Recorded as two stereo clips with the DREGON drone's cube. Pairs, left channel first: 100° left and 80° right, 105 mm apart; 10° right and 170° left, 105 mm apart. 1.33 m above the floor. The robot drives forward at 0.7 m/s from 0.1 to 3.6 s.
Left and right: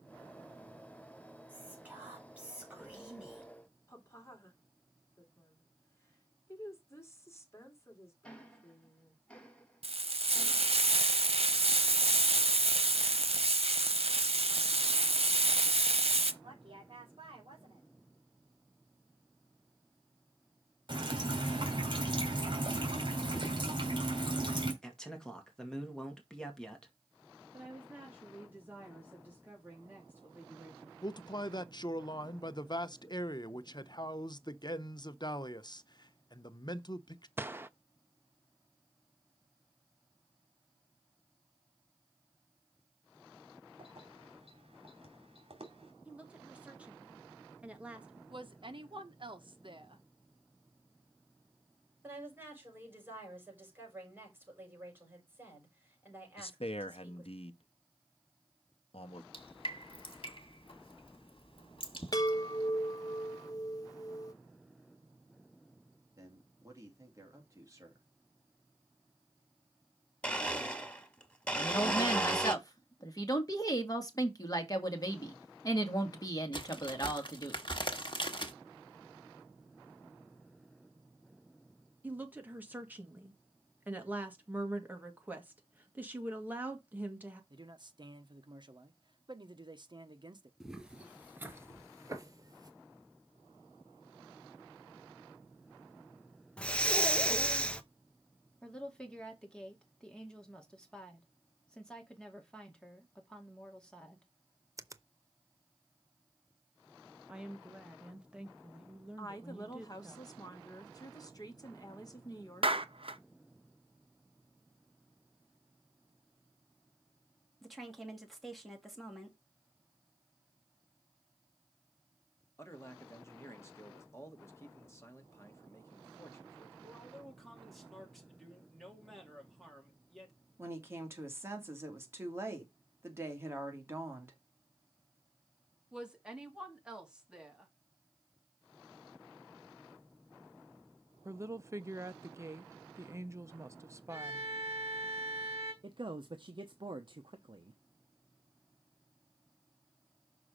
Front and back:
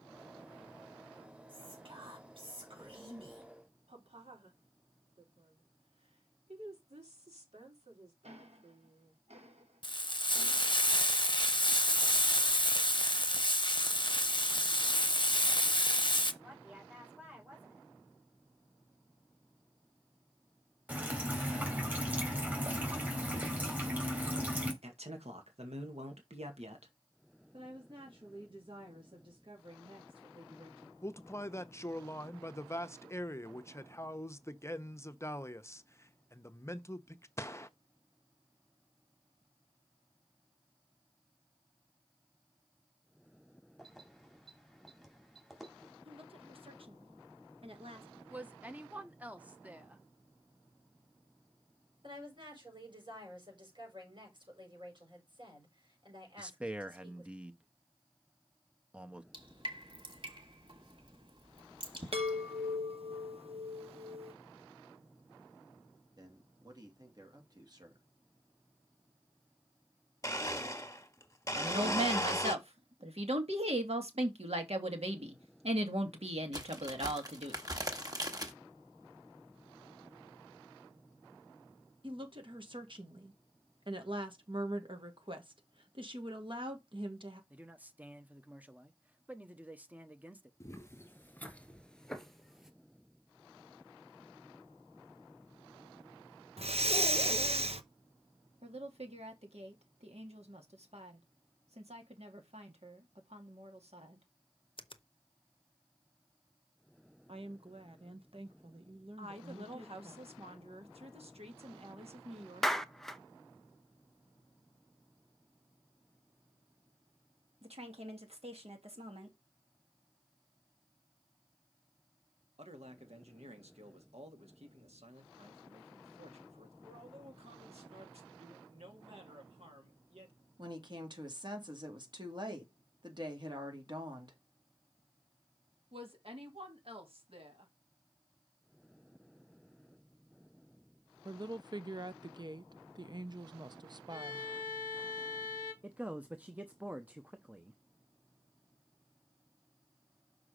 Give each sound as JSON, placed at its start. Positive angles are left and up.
{"t": 1.5, "sound": "whispering", "azimuth_deg": -150, "distance_m": 3.5}
{"t": 3.9, "sound": "a woman speaking", "azimuth_deg": 165, "distance_m": 3.0}
{"t": 8.2, "sound": "ticking", "azimuth_deg": 180, "distance_m": 1.6}
{"t": 9.8, "sound": "frying", "azimuth_deg": -55, "distance_m": 0.8}
{"t": 16.4, "sound": "a woman speaking", "azimuth_deg": -115, "distance_m": 4.0}
{"t": 20.9, "sound": "dripping", "azimuth_deg": -115, "distance_m": 2.5}
{"t": 24.8, "sound": "a man speaking", "azimuth_deg": -175, "distance_m": 2.0}
{"t": 27.5, "sound": "a woman speaking", "azimuth_deg": -150, "distance_m": 2.5}
{"t": 31.0, "sound": "a man speaking", "azimuth_deg": 50, "distance_m": 0.7}
{"t": 37.4, "sound": "a gunshot", "azimuth_deg": -30, "distance_m": 0.6}
{"t": 43.8, "sound": "keys jangling", "azimuth_deg": -100, "distance_m": 2.5}
{"t": 46.0, "sound": "a woman speaking", "azimuth_deg": -155, "distance_m": 1.6}
{"t": 48.3, "sound": "a woman speaking", "azimuth_deg": -115, "distance_m": 1.2}
{"t": 52.0, "sound": "a woman speaking", "azimuth_deg": -150, "distance_m": 5.5}
{"t": 56.4, "sound": "a man speaking", "azimuth_deg": 90, "distance_m": 0.7}
{"t": 59.3, "sound": "dripping", "azimuth_deg": 135, "distance_m": 2.5}
{"t": 62.1, "sound": "a chime", "azimuth_deg": 155, "distance_m": 1.1}
{"t": 66.2, "sound": "a man speaking", "azimuth_deg": -140, "distance_m": 2.5}
{"t": 70.2, "sound": "a blender", "azimuth_deg": 30, "distance_m": 1.2}
{"t": 71.5, "sound": "a woman speaking", "azimuth_deg": 155, "distance_m": 1.9}
{"t": 76.5, "sound": "a crack", "azimuth_deg": 125, "distance_m": 1.2}
{"t": 82.0, "sound": "a woman speaking", "azimuth_deg": -150, "distance_m": 1.9}
{"t": 87.5, "sound": "a man speaking", "azimuth_deg": -115, "distance_m": 1.1}
{"t": 90.6, "sound": "footsteps", "azimuth_deg": 5, "distance_m": 1.4}
{"t": 96.6, "sound": "breathing", "azimuth_deg": 180, "distance_m": 0.8}
{"t": 98.6, "sound": "a woman speaking", "azimuth_deg": -175, "distance_m": 2.5}
{"t": 104.8, "sound": "a finger snap", "azimuth_deg": -20, "distance_m": 0.6}
{"t": 107.3, "sound": "a woman speaking", "azimuth_deg": -160, "distance_m": 1.3}
{"t": 109.2, "sound": "a woman speaking", "azimuth_deg": 150, "distance_m": 1.6}
{"t": 112.6, "sound": "a clap", "azimuth_deg": -95, "distance_m": 0.8}
{"t": 117.6, "sound": "a woman speaking", "azimuth_deg": -170, "distance_m": 2.5}
{"t": 122.6, "sound": "a man speaking", "azimuth_deg": 165, "distance_m": 1.7}
{"t": 126.8, "sound": "a man speaking", "azimuth_deg": -170, "distance_m": 3.0}
{"t": 130.6, "sound": "a woman speaking", "azimuth_deg": -145, "distance_m": 2.0}
{"t": 135.9, "sound": "a woman speaking", "azimuth_deg": -160, "distance_m": 2.0}
{"t": 141.2, "sound": "a woman speaking", "azimuth_deg": -140, "distance_m": 0.6}
{"t": 144.1, "sound": "a violin", "azimuth_deg": -145, "distance_m": 5.5}
{"t": 145.8, "sound": "a man speaking", "azimuth_deg": -115, "distance_m": 0.7}